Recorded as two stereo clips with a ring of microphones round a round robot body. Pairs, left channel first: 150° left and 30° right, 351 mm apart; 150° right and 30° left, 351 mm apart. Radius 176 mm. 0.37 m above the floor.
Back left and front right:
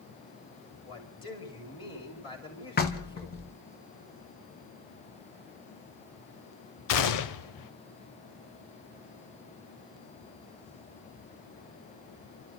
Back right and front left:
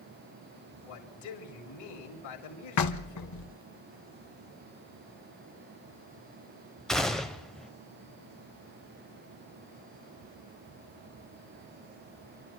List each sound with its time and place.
0.8 s a man speaking: 135° right, 5 m
2.8 s knocking: 155° right, 1.5 m
6.9 s a gunshot: 120° left, 1.1 m